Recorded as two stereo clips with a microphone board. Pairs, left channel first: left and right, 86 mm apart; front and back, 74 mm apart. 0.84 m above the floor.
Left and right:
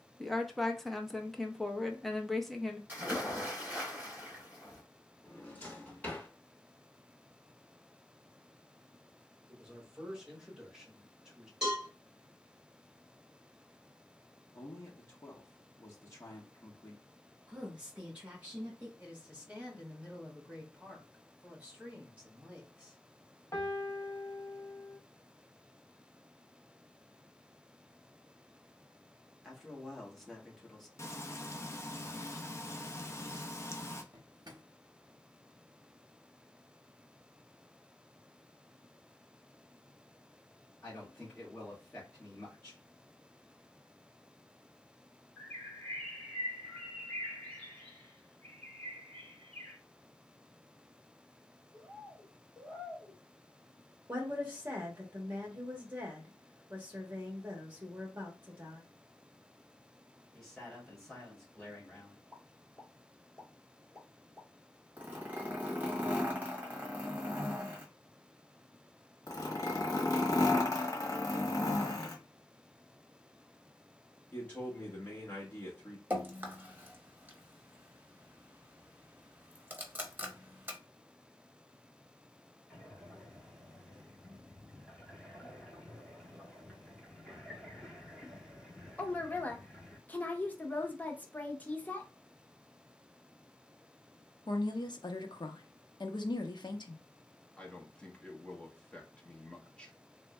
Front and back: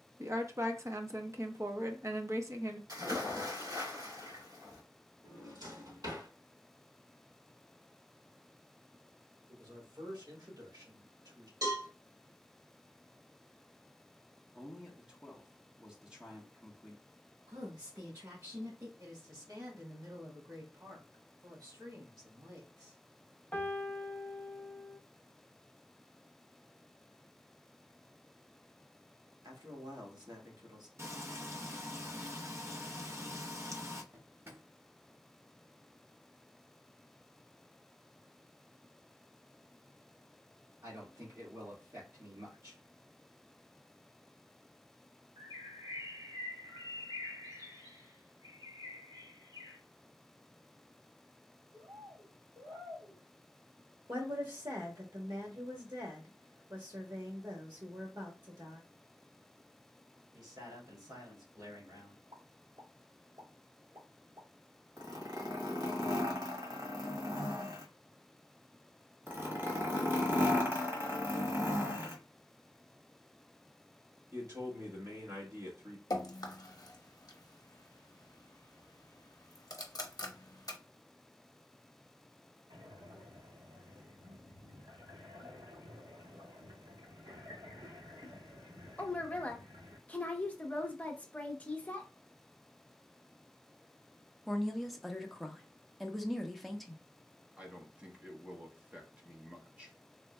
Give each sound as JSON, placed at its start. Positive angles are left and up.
{"t": 0.2, "sound": "a woman speaking", "azimuth_deg": 175, "distance_m": 0.5}
{"t": 2.9, "sound": "a splash", "azimuth_deg": -155, "distance_m": 2.0}
{"t": 5.2, "sound": "a drawer", "azimuth_deg": 160, "distance_m": 2.5}
{"t": 9.5, "sound": "a man speaking", "azimuth_deg": -170, "distance_m": 1.4}
{"t": 11.6, "sound": "a cowbell", "azimuth_deg": -175, "distance_m": 2.0}
{"t": 14.5, "sound": "a man speaking", "azimuth_deg": 110, "distance_m": 0.9}
{"t": 17.5, "sound": "a woman speaking", "azimuth_deg": -160, "distance_m": 1.3}
{"t": 19.0, "sound": "a woman speaking", "azimuth_deg": -160, "distance_m": 1.7}
{"t": 23.5, "sound": "a piano", "azimuth_deg": 50, "distance_m": 0.7}
{"t": 29.4, "sound": "a man speaking", "azimuth_deg": 175, "distance_m": 1.3}
{"t": 31.0, "sound": "frying", "azimuth_deg": 140, "distance_m": 0.5}
{"t": 34.1, "sound": "a drawer", "azimuth_deg": -125, "distance_m": 0.8}
{"t": 40.8, "sound": "a man speaking", "azimuth_deg": 170, "distance_m": 1.7}
{"t": 45.4, "sound": "a bird", "azimuth_deg": 165, "distance_m": 1.2}
{"t": 51.7, "sound": "a bird", "azimuth_deg": -160, "distance_m": 1.6}
{"t": 54.1, "sound": "a woman speaking", "azimuth_deg": -155, "distance_m": 1.0}
{"t": 60.3, "sound": "a man speaking", "azimuth_deg": 175, "distance_m": 2.5}
{"t": 62.3, "sound": "a pop", "azimuth_deg": 180, "distance_m": 2.0}
{"t": 65.0, "sound": "a zipper", "azimuth_deg": -160, "distance_m": 1.4}
{"t": 69.3, "sound": "a zipper", "azimuth_deg": 130, "distance_m": 1.2}
{"t": 74.3, "sound": "a man speaking", "azimuth_deg": 155, "distance_m": 1.2}
{"t": 76.1, "sound": "dripping", "azimuth_deg": -25, "distance_m": 0.7}
{"t": 82.7, "sound": "breathing", "azimuth_deg": 180, "distance_m": 1.1}
{"t": 89.0, "sound": "a woman speaking", "azimuth_deg": 45, "distance_m": 0.6}
{"t": 94.5, "sound": "a woman speaking", "azimuth_deg": 90, "distance_m": 0.6}
{"t": 97.6, "sound": "a man speaking", "azimuth_deg": 145, "distance_m": 0.9}